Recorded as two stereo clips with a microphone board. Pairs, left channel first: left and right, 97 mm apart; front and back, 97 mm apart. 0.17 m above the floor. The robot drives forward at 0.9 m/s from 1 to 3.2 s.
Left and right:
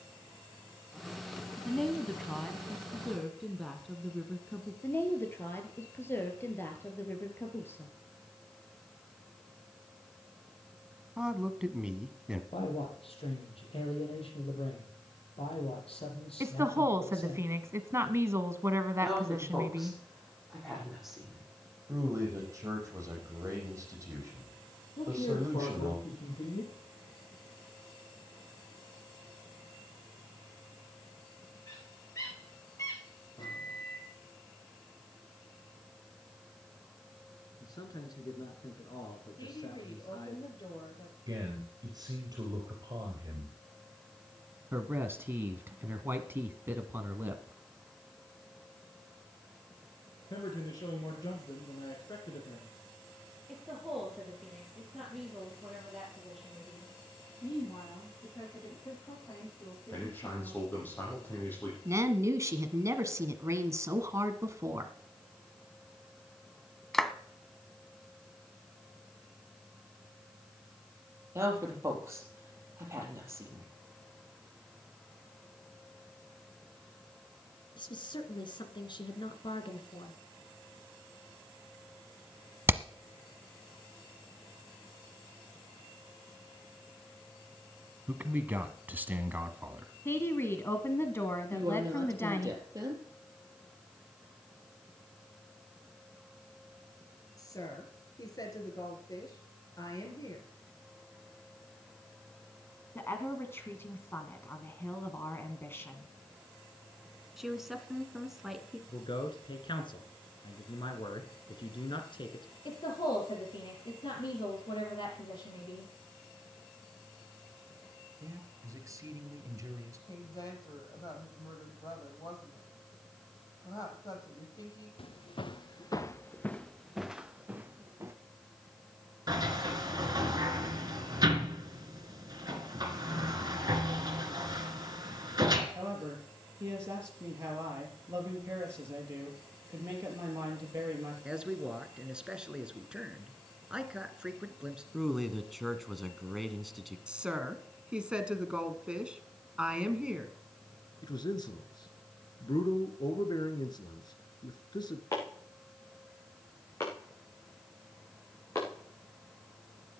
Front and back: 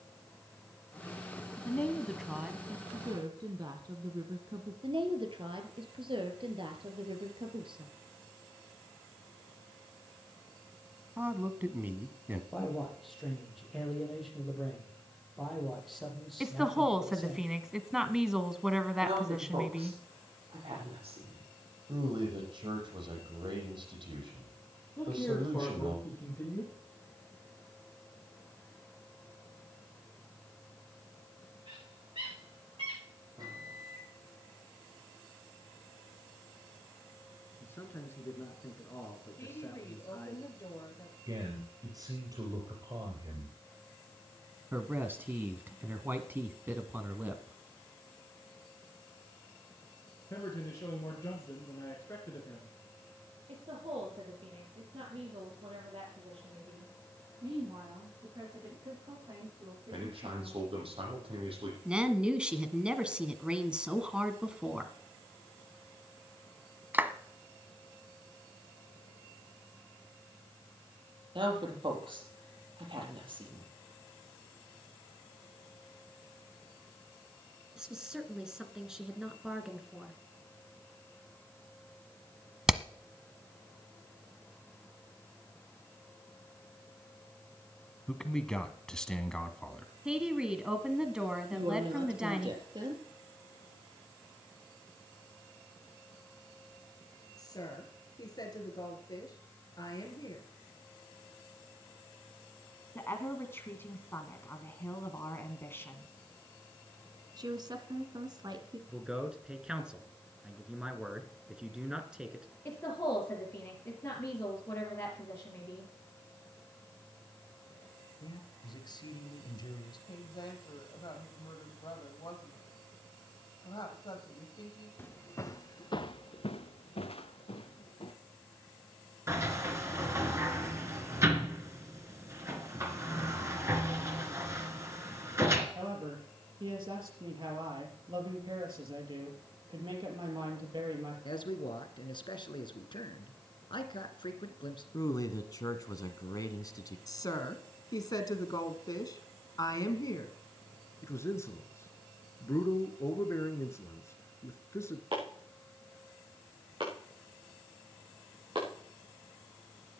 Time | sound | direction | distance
1.6 | a woman speaking | 10° left | 1.1 m
4.8 | a woman speaking | 155° left | 3 m
11.2 | a man speaking | 155° right | 1.1 m
12.5 | a man speaking | 90° left | 5 m
16.4 | a woman speaking | 105° right | 1.1 m
19.0 | a woman speaking | straight behind | 7.5 m
21.9 | a man speaking | 150° right | 6 m
25.0 | a man speaking | 70° left | 5.5 m
31.7 | a bird | 145° left | 9 m
33.4 | a microwave | 130° left | 4.5 m
37.6 | a man speaking | 60° left | 2.5 m
39.4 | a woman speaking | 55° left | 4 m
41.3 | a man speaking | 135° right | 4 m
44.7 | a man speaking | 130° right | 1.2 m
50.3 | a man speaking | 55° left | 3 m
53.5 | a woman speaking | straight behind | 4.5 m
57.4 | a woman speaking | 145° left | 8 m
59.9 | a man speaking | 160° left | 7.5 m
61.9 | a woman speaking | 110° right | 1.4 m
66.9 | a clap | 170° left | 0.9 m
71.3 | a woman speaking | 150° right | 4.5 m
77.8 | a woman speaking | 95° left | 2.5 m
82.7 | hammering | 105° right | 0.9 m
88.1 | a man speaking | 70° right | 1.0 m
90.0 | a woman speaking | 110° left | 1.2 m
91.5 | a woman speaking | 145° right | 3.5 m
97.4 | a woman speaking | 45° left | 4 m
103.0 | a woman speaking | 45° left | 1.7 m
107.4 | a woman speaking | 175° right | 1.7 m
108.9 | a man speaking | 100° left | 2.5 m
112.7 | a woman speaking | 65° left | 4.5 m
118.2 | a man speaking | 35° right | 3 m
120.1 | a woman speaking | 40° left | 4.5 m
125.0 | footsteps | 70° left | 1.1 m
129.3 | a sliding door | 125° right | 2 m
135.8 | a man speaking | 150° right | 4 m
141.2 | a man speaking | 10° right | 1.8 m
144.9 | a man speaking | straight ahead | 1.5 m
147.1 | a woman speaking | 15° right | 1.6 m
151.0 | a man speaking | 55° left | 2.0 m
155.1 | chopping | 145° left | 7.5 m